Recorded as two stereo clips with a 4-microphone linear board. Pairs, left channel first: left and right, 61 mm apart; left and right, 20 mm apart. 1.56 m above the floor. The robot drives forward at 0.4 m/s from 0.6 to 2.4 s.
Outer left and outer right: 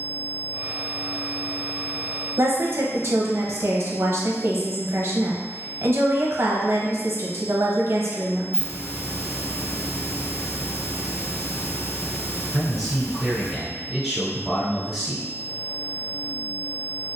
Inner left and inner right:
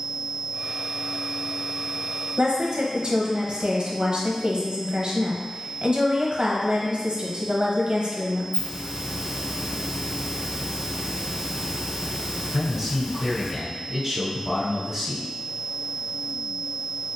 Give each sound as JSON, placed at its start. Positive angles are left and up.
{"t": 2.4, "sound": "a woman speaking", "side_deg": -45, "distance_m": 0.9}
{"t": 8.5, "sound": "a hiss", "side_deg": 10, "distance_m": 1.0}
{"t": 12.5, "sound": "a man speaking", "side_deg": -5, "distance_m": 2.0}